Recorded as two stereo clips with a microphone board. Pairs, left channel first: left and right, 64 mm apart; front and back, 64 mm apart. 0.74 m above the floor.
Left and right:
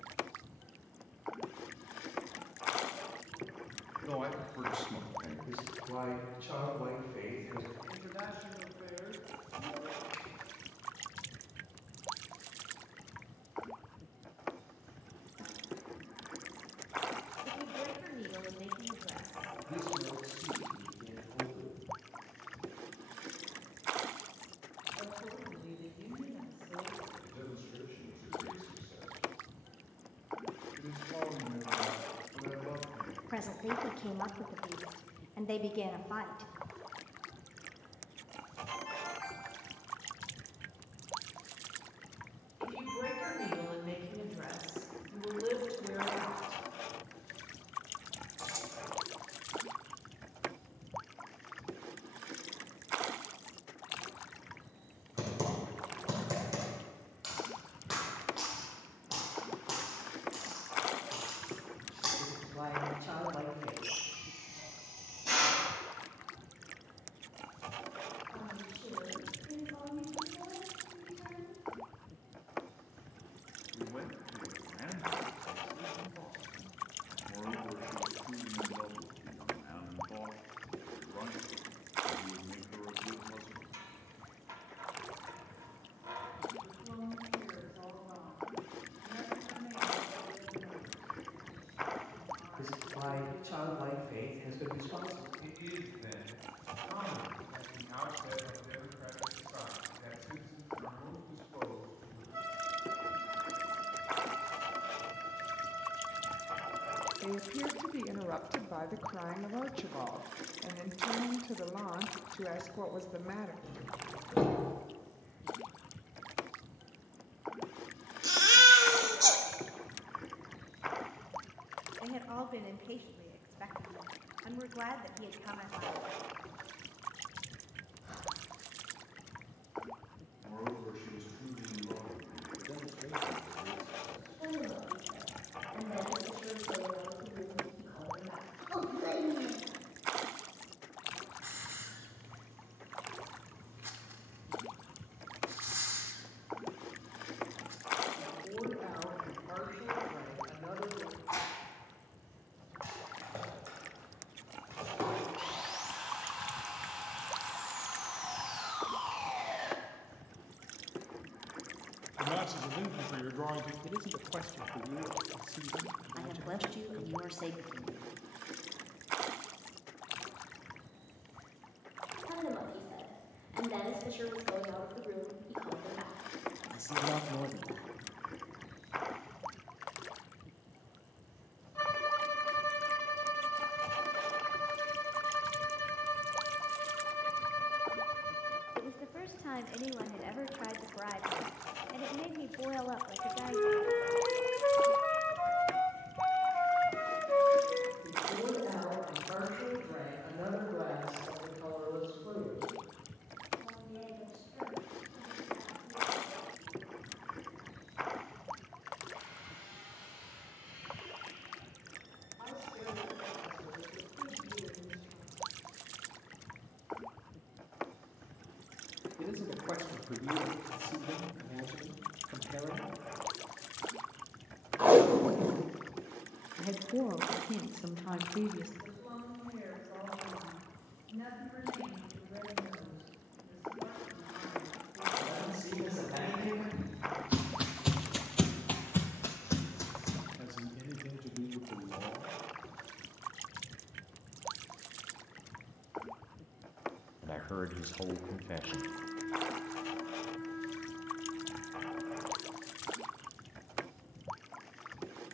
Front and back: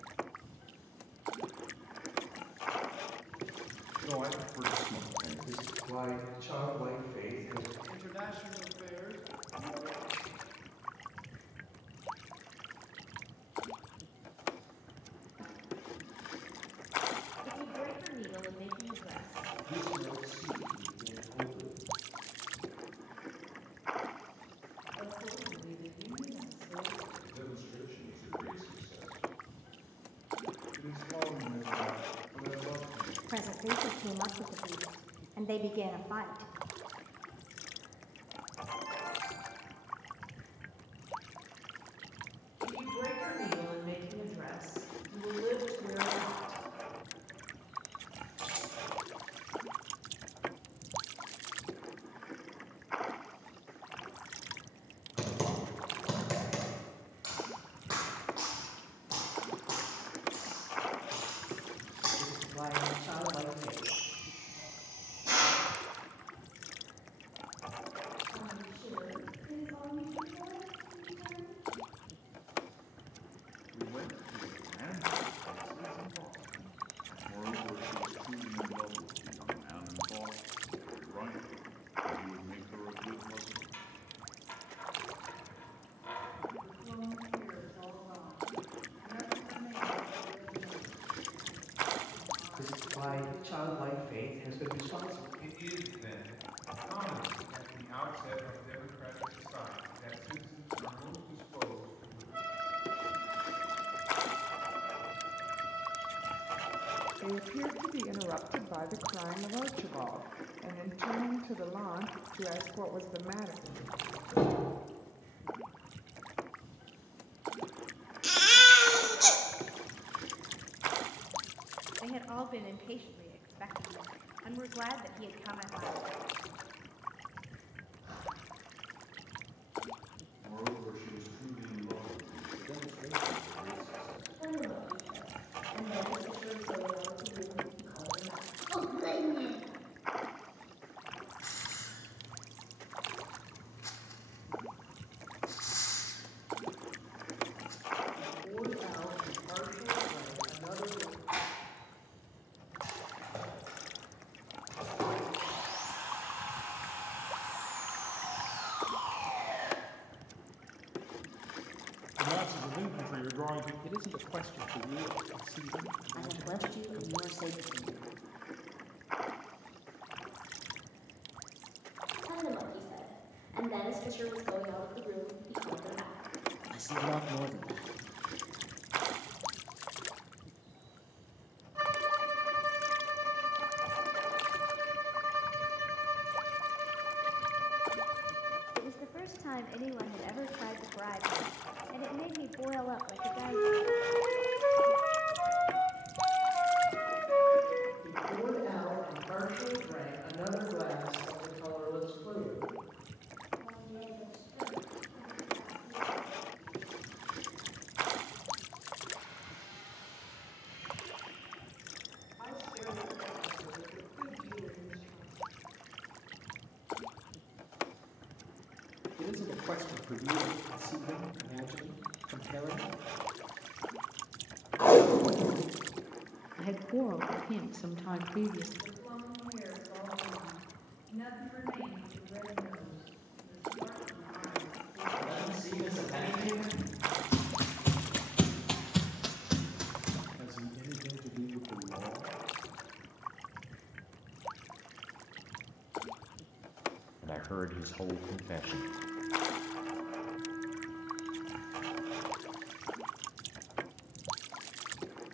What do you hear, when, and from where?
4.1 s a man speaking: 170° right, 1.2 m
5.5 s a man speaking: 150° right, 3 m
7.7 s a man speaking: 95° right, 1.6 m
10.1 s a finger snap: 60° left, 0.8 m
15.4 s a snare drum: 115° right, 4.5 m
17.4 s a woman speaking: 35° right, 0.9 m
19.7 s a man speaking: 160° right, 4 m
25.0 s a woman speaking: 160° right, 3 m
27.2 s a man speaking: 145° right, 3.5 m
30.8 s a man speaking: straight ahead, 1.7 m
33.3 s a woman speaking: 155° left, 0.7 m
38.7 s a ringtone: 25° left, 1.4 m
42.6 s a woman speaking: 165° right, 2.5 m
48.4 s keys jangling: 110° right, 0.6 m
55.2 s typing on a keyboard: 95° right, 2.0 m
57.2 s a dropped coin: 175° right, 4 m
62.2 s a man speaking: 130° right, 2 m
63.8 s a drill: 175° left, 5 m
68.3 s a woman speaking: 170° left, 3 m
73.7 s a man speaking: 30° left, 0.9 m
77.3 s a man speaking: 110° left, 0.9 m
83.7 s scissors: 60° right, 1.0 m
86.6 s a woman speaking: 135° right, 2.5 m
92.6 s a man speaking: 120° right, 2 m
95.4 s a man speaking: 80° right, 3 m
102.3 s a violin: 115° right, 1.5 m
107.2 s a woman speaking: 170° right, 0.7 m
113.6 s a doorbell: 20° left, 1.5 m
118.2 s a baby crying: 90° right, 0.8 m
122.0 s a woman speaking: 120° right, 0.7 m
125.8 s a whoosh: 155° right, 2.5 m
128.0 s a whoosh: straight behind, 2.5 m
130.4 s a man speaking: 175° right, 4 m
132.6 s a man speaking: 130° left, 0.9 m
134.4 s a woman speaking: 135° right, 4 m
138.6 s a woman speaking: 110° right, 0.9 m
141.4 s a hiss: 40° right, 0.7 m
148.2 s a woman speaking: 35° right, 1.8 m
151.2 s a crack: 125° left, 1.5 m
152.8 s a rattle: 140° right, 2.5 m
155.4 s sawing: 160° right, 0.9 m
162.2 s a man speaking: 170° right, 0.8 m
163.8 s a man speaking: 45° right, 0.5 m
166.2 s a woman speaking: 10° right, 0.9 m
172.3 s a woman speaking: 150° right, 1.7 m
176.7 s a man speaking: 95° left, 0.6 m
181.8 s a violin: 140° left, 0.6 m
188.8 s a woman speaking: 30° left, 0.6 m
193.2 s a flute: 55° left, 0.6 m
198.0 s a woman speaking: 65° right, 2.5 m
203.6 s a woman speaking: straight behind, 5 m
209.1 s a squeak: 160° right, 3.5 m
212.4 s a woman speaking: 80° right, 4.5 m
219.2 s a man speaking: 135° right, 1.0 m
224.8 s tape being pulled: 40° right, 0.6 m
226.6 s a woman speaking: 70° right, 0.6 m
228.8 s a woman speaking: 75° right, 2.5 m
235.2 s a man speaking: 75° right, 3 m
236.7 s footsteps: 40° right, 1.4 m; by 240.2 s 110° left, 1.5 m
240.4 s a man speaking: straight behind, 0.9 m
247.2 s a man speaking: 35° left, 0.5 m
248.6 s a flute: 175° right, 3 m